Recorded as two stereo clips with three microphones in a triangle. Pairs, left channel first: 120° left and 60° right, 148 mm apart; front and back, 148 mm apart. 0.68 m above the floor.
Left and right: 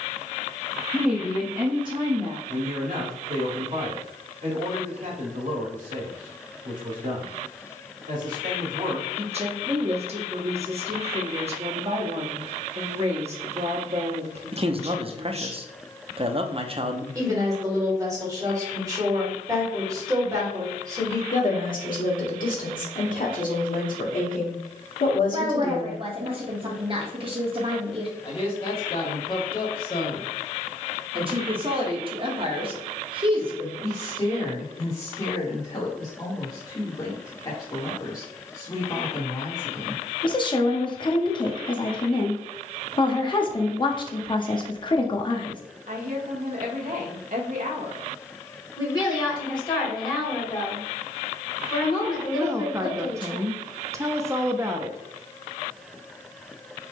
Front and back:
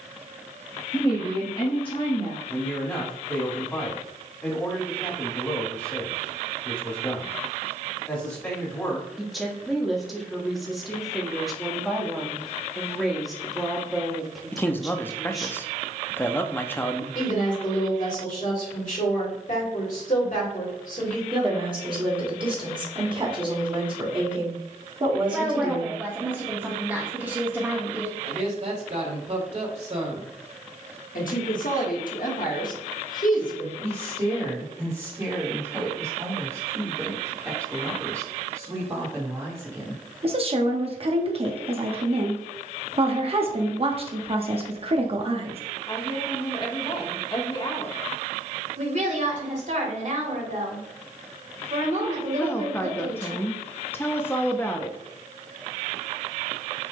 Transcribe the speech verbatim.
He may leave any time now. And near enough, they opened fire and ordered the captain to lower his sails, which was done. As the Spaniards worked, he gently lifted her resisting fingers one by one and raised the broad bone of contention. King's love is precious. If I love my child... Even as the little vessel shoves from shore, backward, still backward, so he... The other masters lived at a distance, and Catcher's old legs were aching. What was well, he to whatever do? It was, it must have been something nuts, because she was divinely beautiful. I guess that's got him puffed up, son. And to consolidate two empires, he's been... We stared and stared until it was almost too late to catch the lovers, sweep off and rise again. Missus Sherwin was cutting the cake as I came in, while her husband watched the process with critical eyes. I hear from him every day, every hour. We really ought to have started an hour ago. For a moment, the little... Well, cried D'Artagnan, tell us all about it.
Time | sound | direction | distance
0.9 | a woman speaking | 20° left | 0.9 m
2.5 | a man speaking | 70° right | 1.8 m
9.2 | a woman speaking | 90° right | 1.3 m
14.5 | a man speaking | 70° right | 0.6 m
17.1 | a woman speaking | 5° left | 2 m
21.3 | a woman speaking | 125° left | 2 m
25.3 | a woman speaking | 105° right | 1.1 m
28.2 | a man speaking | 160° left | 1.9 m
31.1 | a woman speaking | 10° right | 1.3 m
33.8 | a woman speaking | 135° left | 1.2 m
40.2 | a woman speaking | 160° left | 0.9 m
45.9 | a woman speaking | 55° right | 1.3 m
48.8 | a woman speaking | 170° left | 2.5 m
52.3 | a woman speaking | 45° right | 0.5 m